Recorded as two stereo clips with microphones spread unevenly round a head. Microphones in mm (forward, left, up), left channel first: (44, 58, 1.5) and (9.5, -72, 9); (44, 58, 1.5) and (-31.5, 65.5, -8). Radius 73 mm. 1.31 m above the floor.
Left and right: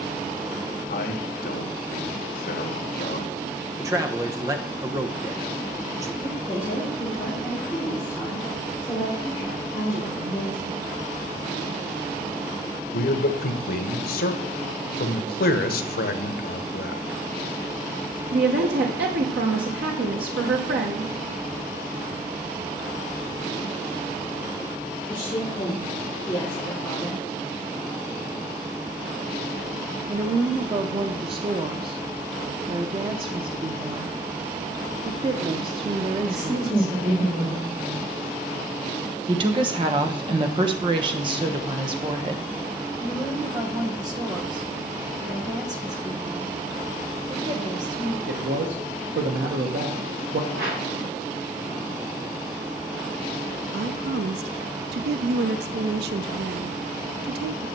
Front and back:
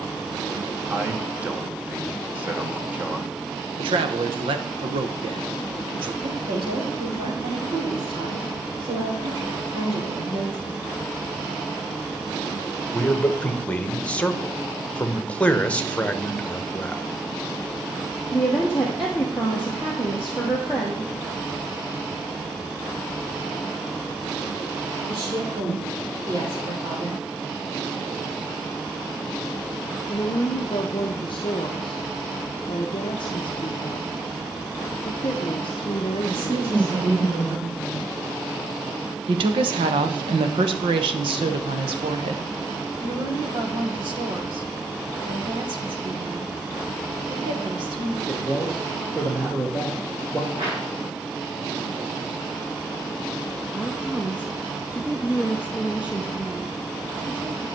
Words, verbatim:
I don't think so, John. Travelers, let a rope get. We are but completing the circle from the clearest fragment of ground. The event had every promise of happiness for her friend. Is she at home? Yes, her father. They only go one of the stores. My dad's must be gone. It lives three days. He took his hat off, and the perspiration stood upon his forehead. You learned about one of the stores. My dad's must be gone. It lives three days. It was, for the matter of that, what? I promised to give you an explanation today.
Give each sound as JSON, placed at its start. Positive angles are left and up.
{"t": 0.9, "sound": "a man speaking", "azimuth_deg": 105, "distance_m": 1.6}
{"t": 3.8, "sound": "a man speaking", "azimuth_deg": -175, "distance_m": 0.9}
{"t": 6.2, "sound": "a woman speaking", "azimuth_deg": 170, "distance_m": 3.5}
{"t": 12.9, "sound": "a man speaking", "azimuth_deg": 70, "distance_m": 1.2}
{"t": 18.3, "sound": "a woman speaking", "azimuth_deg": -100, "distance_m": 1.2}
{"t": 25.1, "sound": "a woman speaking", "azimuth_deg": 160, "distance_m": 3.5}
{"t": 30.1, "sound": "a woman speaking", "azimuth_deg": -50, "distance_m": 0.7}
{"t": 36.2, "sound": "a woman speaking", "azimuth_deg": -140, "distance_m": 5.0}
{"t": 39.3, "sound": "a woman speaking", "azimuth_deg": -165, "distance_m": 1.0}
{"t": 43.0, "sound": "a woman speaking", "azimuth_deg": -170, "distance_m": 1.4}
{"t": 48.3, "sound": "a man speaking", "azimuth_deg": -105, "distance_m": 1.2}
{"t": 50.5, "sound": "a whoosh", "azimuth_deg": -135, "distance_m": 5.5}
{"t": 53.7, "sound": "a woman speaking", "azimuth_deg": -105, "distance_m": 0.5}